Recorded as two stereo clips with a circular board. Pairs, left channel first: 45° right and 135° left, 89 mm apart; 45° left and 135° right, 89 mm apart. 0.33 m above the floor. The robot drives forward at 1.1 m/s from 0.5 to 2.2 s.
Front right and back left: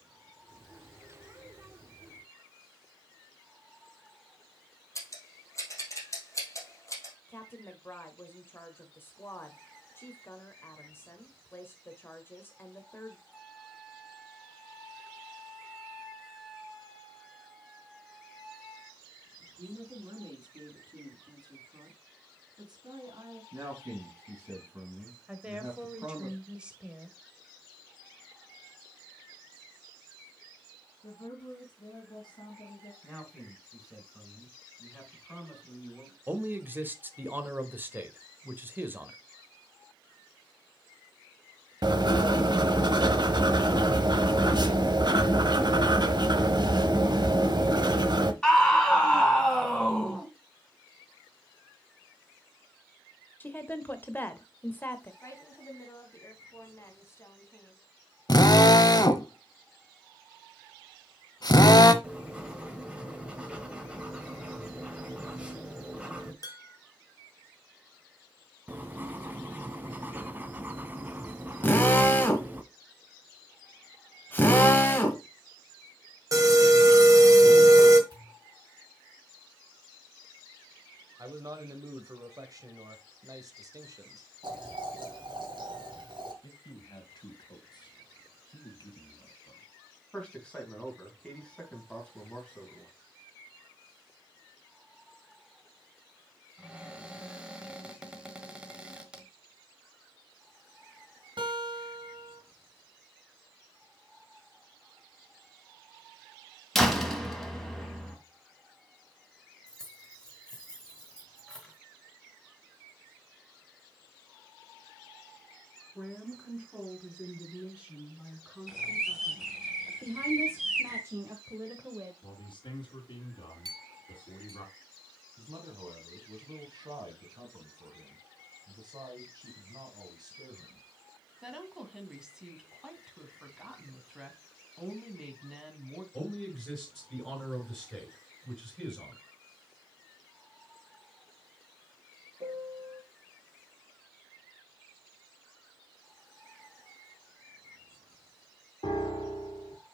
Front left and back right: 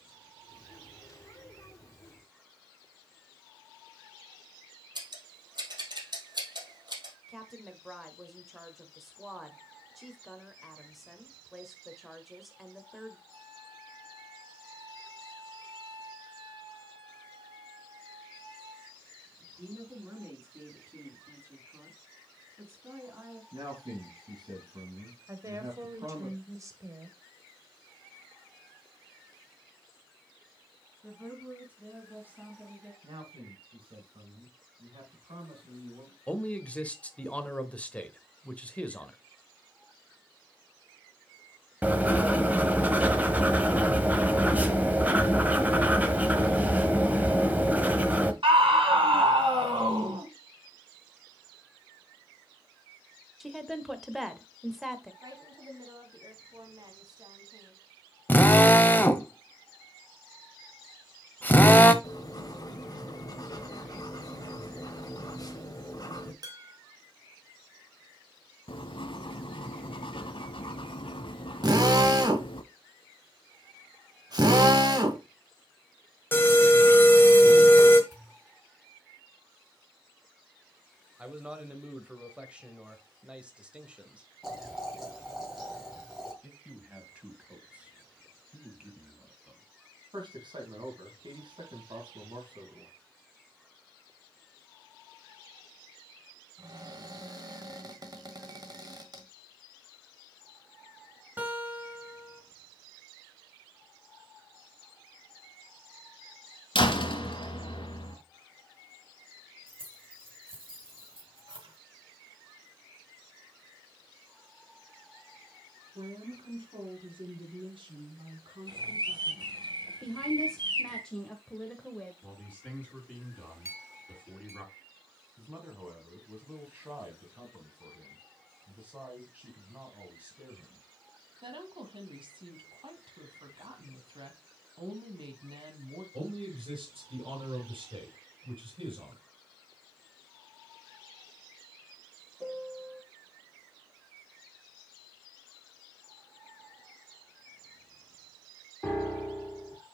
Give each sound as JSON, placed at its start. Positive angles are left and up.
{"t": 5.0, "sound": "scissors", "azimuth_deg": -100, "distance_m": 1.9}
{"t": 7.3, "sound": "a woman speaking", "azimuth_deg": -50, "distance_m": 1.0}
{"t": 13.3, "sound": "a flute", "azimuth_deg": -135, "distance_m": 3.0}
{"t": 19.4, "sound": "a woman speaking", "azimuth_deg": 160, "distance_m": 3.0}
{"t": 23.5, "sound": "a man speaking", "azimuth_deg": -165, "distance_m": 2.5}
{"t": 25.3, "sound": "a woman speaking", "azimuth_deg": -155, "distance_m": 1.6}
{"t": 31.0, "sound": "a woman speaking", "azimuth_deg": -65, "distance_m": 2.5}
{"t": 33.0, "sound": "a man speaking", "azimuth_deg": -140, "distance_m": 3.5}
{"t": 36.3, "sound": "a man speaking", "azimuth_deg": 100, "distance_m": 0.9}
{"t": 41.8, "sound": "writing", "azimuth_deg": 155, "distance_m": 0.9}
{"t": 48.4, "sound": "a scream", "azimuth_deg": -125, "distance_m": 4.0}
{"t": 53.4, "sound": "a woman speaking", "azimuth_deg": -50, "distance_m": 0.9}
{"t": 55.2, "sound": "a woman speaking", "azimuth_deg": -100, "distance_m": 2.0}
{"t": 58.3, "sound": "a drill", "azimuth_deg": -20, "distance_m": 0.8}
{"t": 62.0, "sound": "writing", "azimuth_deg": 65, "distance_m": 1.3}
{"t": 66.4, "sound": "dishes clattering", "azimuth_deg": -90, "distance_m": 2.5}
{"t": 68.7, "sound": "writing", "azimuth_deg": 65, "distance_m": 0.6}
{"t": 71.6, "sound": "a drill", "azimuth_deg": -110, "distance_m": 1.4}
{"t": 76.3, "sound": "an alarm", "azimuth_deg": 105, "distance_m": 1.5}
{"t": 78.1, "sound": "a pop", "azimuth_deg": 165, "distance_m": 3.0}
{"t": 81.2, "sound": "a man speaking", "azimuth_deg": 150, "distance_m": 1.1}
{"t": 84.4, "sound": "boiling", "azimuth_deg": 140, "distance_m": 3.0}
{"t": 86.4, "sound": "a man speaking", "azimuth_deg": -60, "distance_m": 2.5}
{"t": 90.1, "sound": "a man speaking", "azimuth_deg": -125, "distance_m": 3.0}
{"t": 96.6, "sound": "a cupboard door", "azimuth_deg": -150, "distance_m": 1.3}
{"t": 101.4, "sound": "a guitar", "azimuth_deg": 155, "distance_m": 3.5}
{"t": 106.8, "sound": "a door slam", "azimuth_deg": 45, "distance_m": 1.4}
{"t": 109.7, "sound": "keys jangling", "azimuth_deg": -125, "distance_m": 4.0}
{"t": 116.0, "sound": "a woman speaking", "azimuth_deg": -140, "distance_m": 3.0}
{"t": 118.7, "sound": "a bird", "azimuth_deg": -140, "distance_m": 1.7}
{"t": 120.0, "sound": "a woman speaking", "azimuth_deg": 120, "distance_m": 1.1}
{"t": 122.2, "sound": "a man speaking", "azimuth_deg": -60, "distance_m": 2.5}
{"t": 123.7, "sound": "a clink", "azimuth_deg": 165, "distance_m": 3.5}
{"t": 125.4, "sound": "a man speaking", "azimuth_deg": 155, "distance_m": 2.0}
{"t": 131.4, "sound": "a woman speaking", "azimuth_deg": -145, "distance_m": 2.0}
{"t": 136.1, "sound": "a man speaking", "azimuth_deg": -130, "distance_m": 4.0}
{"t": 142.4, "sound": "a piano", "azimuth_deg": 140, "distance_m": 1.7}
{"t": 148.8, "sound": "a piano", "azimuth_deg": -35, "distance_m": 2.0}